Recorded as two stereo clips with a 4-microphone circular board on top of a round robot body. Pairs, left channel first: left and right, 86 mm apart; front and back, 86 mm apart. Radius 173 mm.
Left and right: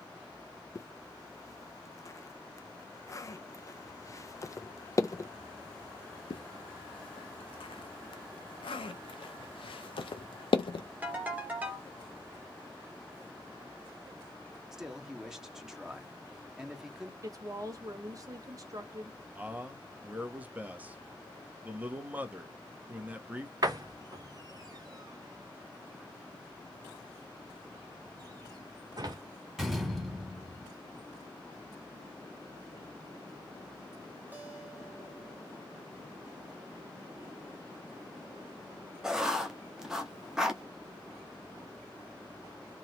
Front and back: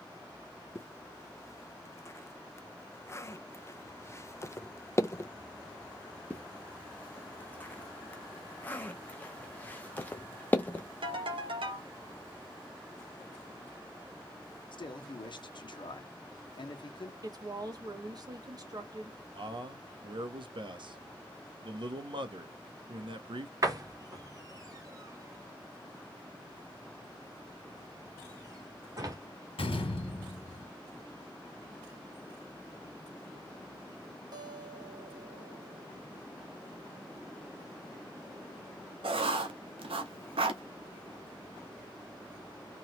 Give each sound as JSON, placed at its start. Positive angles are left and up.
{"t": 0.8, "sound": "a zipper", "azimuth_deg": 50, "distance_m": 0.9}
{"t": 6.3, "sound": "a zipper", "azimuth_deg": 70, "distance_m": 0.8}
{"t": 11.0, "sound": "a ringtone", "azimuth_deg": -165, "distance_m": 1.6}
{"t": 14.7, "sound": "a man speaking", "azimuth_deg": -5, "distance_m": 1.6}
{"t": 17.2, "sound": "a woman speaking", "azimuth_deg": -140, "distance_m": 1.2}
{"t": 19.4, "sound": "a man speaking", "azimuth_deg": -160, "distance_m": 1.2}
{"t": 23.6, "sound": "a door slam", "azimuth_deg": -130, "distance_m": 1.6}
{"t": 29.6, "sound": "a door slam", "azimuth_deg": 0, "distance_m": 2.0}
{"t": 34.3, "sound": "a guitar", "azimuth_deg": -155, "distance_m": 1.6}
{"t": 39.0, "sound": "writing", "azimuth_deg": -175, "distance_m": 0.8}